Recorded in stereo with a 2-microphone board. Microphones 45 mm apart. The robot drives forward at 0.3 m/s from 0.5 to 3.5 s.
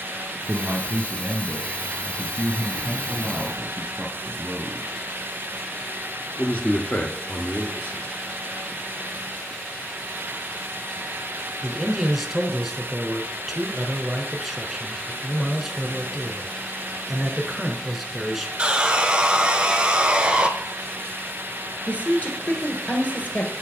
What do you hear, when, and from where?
0.5 s a man speaking: 40° right (ahead or behind), 1.7 m; by 4.9 s 30° right (ahead or behind), 2 m
6.4 s a man speaking: 40° left (ahead or behind), 1.7 m
11.6 s a man speaking: 5° right (ahead or behind), 1.1 m
18.6 s sawing: 25° right (ahead or behind), 0.6 m
21.9 s a woman speaking: 35° left (ahead or behind), 2 m